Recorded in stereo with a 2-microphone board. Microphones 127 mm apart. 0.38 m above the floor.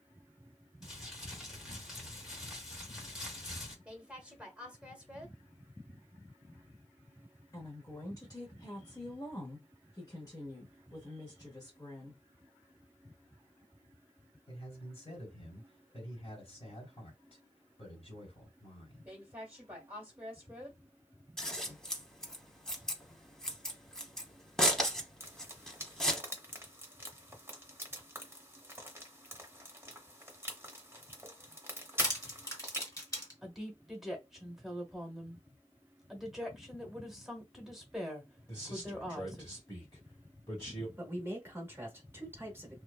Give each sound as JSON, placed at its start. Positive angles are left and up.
{"t": 0.8, "sound": "crumpling", "side_deg": -5, "distance_m": 1.2}
{"t": 3.9, "sound": "a woman speaking", "side_deg": -10, "distance_m": 1.0}
{"t": 7.5, "sound": "a woman speaking", "side_deg": 30, "distance_m": 0.9}
{"t": 14.5, "sound": "a man speaking", "side_deg": 45, "distance_m": 1.8}
{"t": 19.1, "sound": "a woman speaking", "side_deg": -15, "distance_m": 1.4}
{"t": 21.4, "sound": "scissors", "side_deg": 5, "distance_m": 0.7}
{"t": 25.2, "sound": "frying", "side_deg": -20, "distance_m": 0.7}
{"t": 32.0, "sound": "crushing", "side_deg": 30, "distance_m": 1.7}
{"t": 33.4, "sound": "a woman speaking", "side_deg": 0, "distance_m": 1.0}
{"t": 38.5, "sound": "a man speaking", "side_deg": 20, "distance_m": 1.9}
{"t": 41.0, "sound": "a man speaking", "side_deg": -20, "distance_m": 0.9}